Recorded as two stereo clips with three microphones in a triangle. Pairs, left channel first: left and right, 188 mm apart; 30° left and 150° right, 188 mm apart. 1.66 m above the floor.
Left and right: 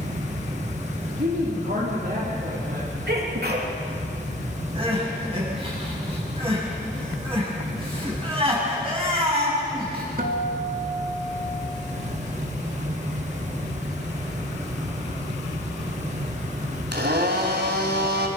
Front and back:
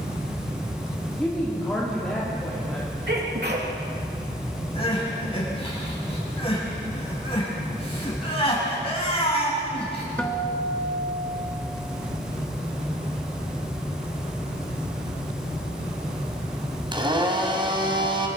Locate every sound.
1.2 s a woman speaking: 55° right, 4.5 m
3.1 s a sneeze: 120° right, 3.5 m
4.8 s crying: 30° right, 7 m
10.2 s a guitar: 55° right, 2.5 m
16.9 s a blender: 90° right, 3 m